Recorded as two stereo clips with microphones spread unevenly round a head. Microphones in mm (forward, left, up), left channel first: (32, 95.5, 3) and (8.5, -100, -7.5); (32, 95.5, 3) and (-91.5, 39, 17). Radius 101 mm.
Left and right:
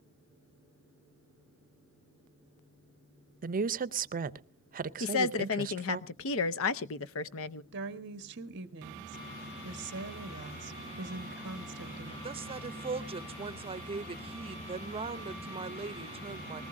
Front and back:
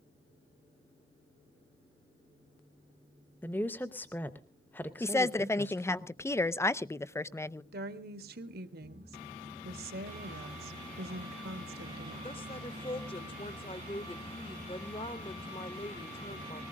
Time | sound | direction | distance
3.4 | a woman speaking | 50° right | 0.5 m
5.0 | a woman speaking | 90° left | 0.6 m
7.7 | a woman speaking | 135° right | 1.2 m
12.2 | a woman speaking | 35° right | 0.6 m